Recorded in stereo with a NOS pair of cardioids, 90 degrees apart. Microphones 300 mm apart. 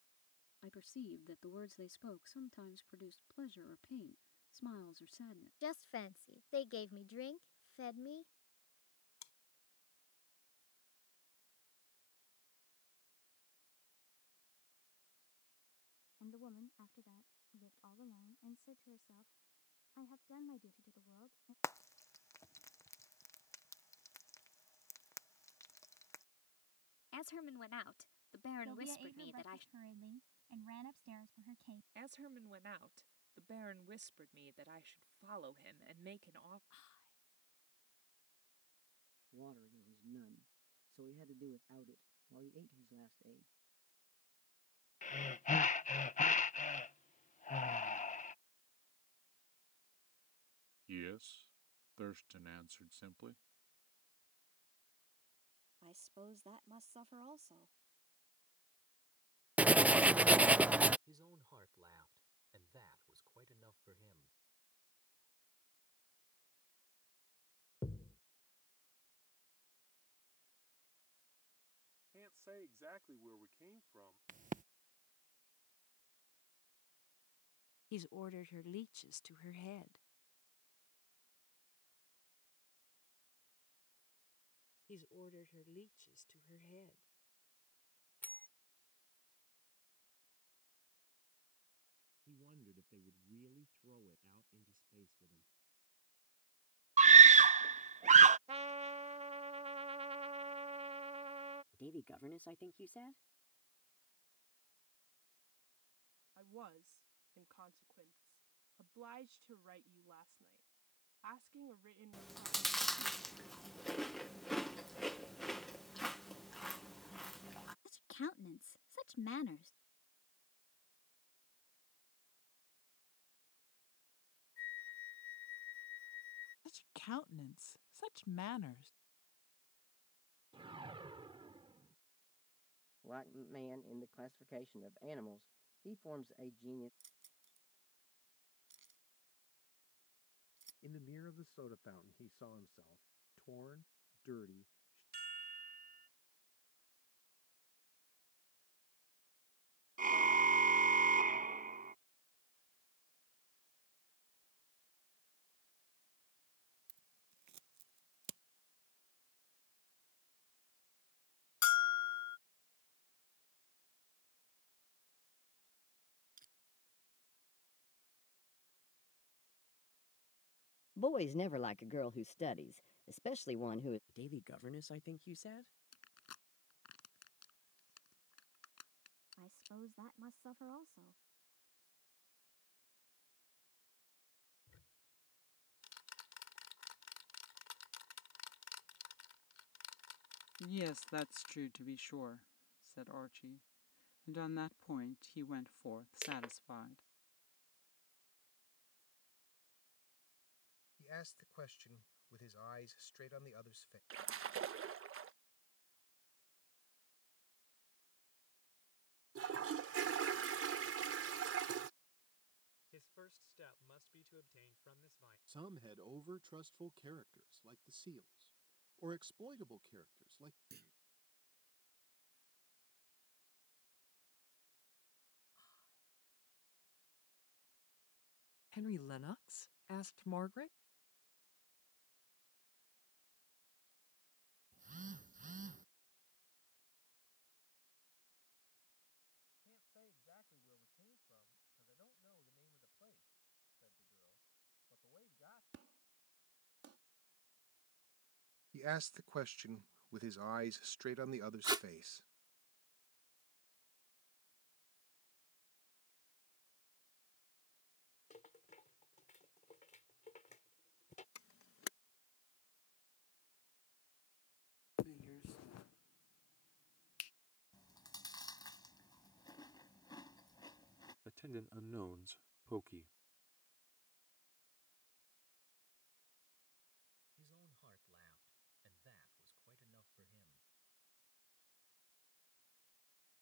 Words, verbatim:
I perceived that the words they spoke sometimes produced pleasure or pain, smiles or sadness. Just fancy. They gave me drink, fed me. And the woman, after that, lived all alone and said to herself, I have done my duty to the world. As Herman went out, the Baron Sylvia whispered me that I hurriedly and ran upstairs for her cape. As Herman went out, the Baron whispered me that I should follow him and make an offer. Water there was none, so he had to do without it while he ate his last egg. Yes, Thurston answered simply. I suppose that must suffer also. His own heart laughed, and that was quite enough for him. Can't say exactly where we came from. He's ordered her leeches to her head. He's ordered her leeches to her head. He wondered if they would really throw it out into space with him. Davy Governess, I think you said? I was, in consequence, obliged to write you last night, asking a written reply. Such a countenance, such manners. Such a countenance, such manners. Like man in the classification of animals, he forms a genus. In the mirror of the soda fountain, he saw himself, torn, dirty. Boys never like a girl who studies, especially one who is... Davy Governess, I think you said? I suppose that must suffer also. Yes, that's true to be sure, said Archie, and on that point he went forth satisfied. He asked the question with his eyes straight on the other's face. His first step must be to obtain from this vine. Some had over-trustful characters, like the seals, or exploitable characters, like... Henry Lennox? Asked Margaret. Can't say exactly where we came from, because I don't know the name of the place, said the girl. But the way we got here... He asked the question with his eyes straight on the other's face. Fingers. Attendant unknowns, Pokey. His own heart laughed, and that was quite enough for him.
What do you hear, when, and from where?
0.6 s a woman speaking: 55° left
5.6 s a woman speaking: 45° left
9.2 s chewing: 70° left
16.2 s a woman speaking: 65° left
21.6 s frying: 10° left
27.1 s a woman speaking: 55° left
28.6 s a woman speaking: 65° right
31.9 s a woman speaking: 35° right
36.7 s whispering: 65° left
39.3 s a man speaking: 60° right
45.0 s breathing: 25° left
50.9 s a man speaking: 60° right
55.8 s a woman speaking: 20° right
59.6 s writing: 5° right
61.1 s a man speaking: 15° right
67.8 s a thud: 20° left
72.1 s a man speaking: 10° right
74.3 s a crack: 25° right
77.9 s a woman speaking: 70° left
84.9 s a woman speaking: 25° left
88.2 s a bell: 5° left
92.3 s a man speaking: 25° right
97.0 s a scream: 25° right
98.5 s a trumpet: 20° right
101.7 s a woman speaking: 5° left
106.4 s a woman speaking: 65° right
112.1 s chewing: straight ahead
117.8 s a woman speaking: 40° left
124.6 s a flute: 45° left
126.7 s a woman speaking: 65° left
130.5 s a whoosh: 20° right
133.0 s a man speaking: straight ahead
137.0 s keys jangling: 40° right
140.8 s a man speaking: 45° left
145.1 s a chime: 30° right
150.0 s a car horn: 25° right
156.9 s scissors: 70° right
161.6 s a bell: 65° left
166.4 s crushing: 25° right
171.0 s a woman speaking: 20° left
174.1 s a woman speaking: 45° left
175.9 s crushing: 60° left
179.4 s a woman speaking: 65° right
184.7 s ticking: 55° left
190.6 s a woman speaking: 55° left
196.2 s crushing: 5° right
201.0 s a man speaking: 55° left
204.1 s a splash: 45° right
209.3 s a toilet flushing: 50° right
212.9 s a man speaking: 60° left
215.5 s a man speaking: 15° right
220.7 s a clunk: 35° right
225.6 s whispering: 10° left
228.7 s a woman speaking: 50° left
234.7 s a phone buzzing: 25° right
239.7 s a man speaking: 65° left
245.7 s an explosion: 50° right
248.7 s a man speaking: 60° right
251.6 s tape being pulled: 15° right
258.3 s a rattle: 25° left
261.4 s a camera shutter: 45° left
265.0 s a finger snap: 55° left
267.7 s chewing: 15° left
271.2 s a man speaking: 10° right
277.4 s a man speaking: 45° right